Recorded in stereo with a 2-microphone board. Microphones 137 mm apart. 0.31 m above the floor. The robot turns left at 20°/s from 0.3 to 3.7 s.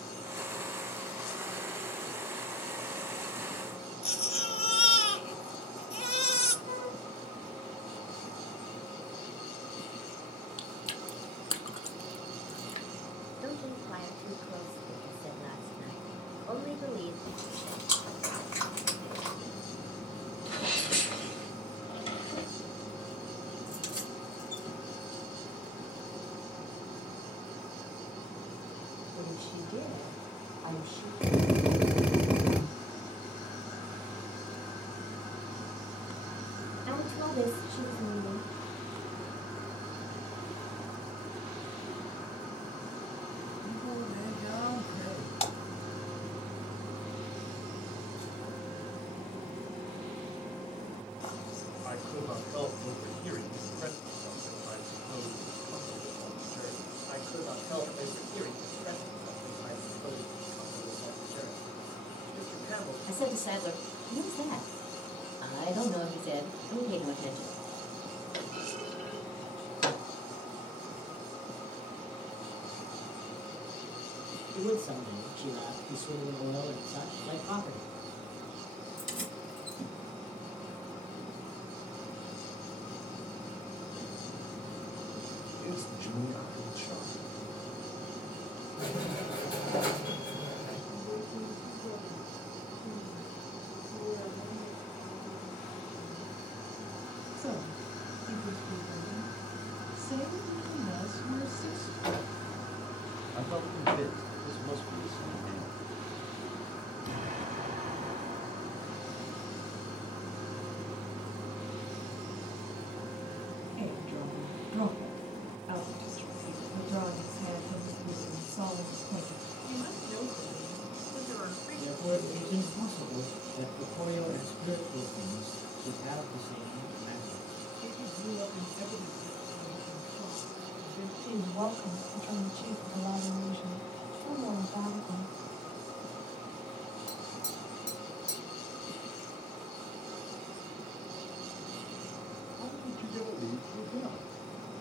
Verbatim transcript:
She did. I'm sure. I would tell this she was leaving. I could not help overhearing his presence something I suppose was comfortable on the journey. I could not help overhearing his presence. I said to Sadler, who's that? I don't know, he said. Don't pay no attention. It would someday, she laughed, be swimming in oil and such, like property. It's Junior Goldshot. So, English people, say anything else for six. I felt convinced this must be the same man. Hey, drop it, drop it. Albert just repeated, withdrawing his hand from his bosom and solving his point. You must know something. Therefore, it is impossible that corporeal and spiritual things should have the same matter. If you grew up in evidence then please welcome Attorney Chief of the Live Nation. No more emphatically. How did you get a lead to a job?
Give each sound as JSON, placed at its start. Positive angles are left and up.
{"t": 4.0, "sound": "a baby crying", "side_deg": 45, "distance_m": 0.5}
{"t": 6.7, "sound": "a flute", "side_deg": 40, "distance_m": 2.5}
{"t": 10.6, "sound": "chewing", "side_deg": 50, "distance_m": 0.5}
{"t": 13.4, "sound": "a woman speaking", "side_deg": -5, "distance_m": 1.1}
{"t": 17.2, "sound": "chewing", "side_deg": 25, "distance_m": 2.0}
{"t": 20.4, "sound": "a sneeze", "side_deg": 40, "distance_m": 3.5}
{"t": 21.8, "sound": "a drawer", "side_deg": 40, "distance_m": 0.6}
{"t": 23.7, "sound": "keys jangling", "side_deg": 40, "distance_m": 2.0}
{"t": 29.1, "sound": "a woman speaking", "side_deg": -30, "distance_m": 1.1}
{"t": 31.2, "sound": "a drill", "side_deg": -10, "distance_m": 0.6}
{"t": 36.9, "sound": "a woman speaking", "side_deg": 45, "distance_m": 3.0}
{"t": 43.6, "sound": "singing", "side_deg": 80, "distance_m": 0.8}
{"t": 45.4, "sound": "a splash", "side_deg": 45, "distance_m": 0.8}
{"t": 51.8, "sound": "a man speaking", "side_deg": 10, "distance_m": 1.0}
{"t": 57.1, "sound": "a man speaking", "side_deg": 15, "distance_m": 1.4}
{"t": 63.1, "sound": "a woman speaking", "side_deg": 40, "distance_m": 2.0}
{"t": 68.3, "sound": "a clunk", "side_deg": 35, "distance_m": 2.5}
{"t": 74.5, "sound": "a man speaking", "side_deg": -15, "distance_m": 1.6}
{"t": 79.0, "sound": "keys jangling", "side_deg": 40, "distance_m": 3.0}
{"t": 85.6, "sound": "a man speaking", "side_deg": 20, "distance_m": 1.5}
{"t": 88.8, "sound": "a squeak", "side_deg": 35, "distance_m": 2.5}
{"t": 90.9, "sound": "a woman speaking", "side_deg": 40, "distance_m": 2.5}
{"t": 97.4, "sound": "a woman speaking", "side_deg": -5, "distance_m": 1.3}
{"t": 102.0, "sound": "a drawer", "side_deg": 35, "distance_m": 0.9}
{"t": 103.3, "sound": "a man speaking", "side_deg": -5, "distance_m": 1.1}
{"t": 107.0, "sound": "an explosion", "side_deg": -70, "distance_m": 1.1}
{"t": 113.8, "sound": "a woman speaking", "side_deg": -45, "distance_m": 1.7}
{"t": 119.7, "sound": "a woman speaking", "side_deg": 10, "distance_m": 1.3}
{"t": 121.8, "sound": "a man speaking", "side_deg": 45, "distance_m": 2.0}
{"t": 127.8, "sound": "a woman speaking", "side_deg": 35, "distance_m": 2.5}
{"t": 131.2, "sound": "a woman speaking", "side_deg": -30, "distance_m": 1.5}
{"t": 137.1, "sound": "tapping", "side_deg": 50, "distance_m": 2.0}
{"t": 142.6, "sound": "a man speaking", "side_deg": 20, "distance_m": 1.0}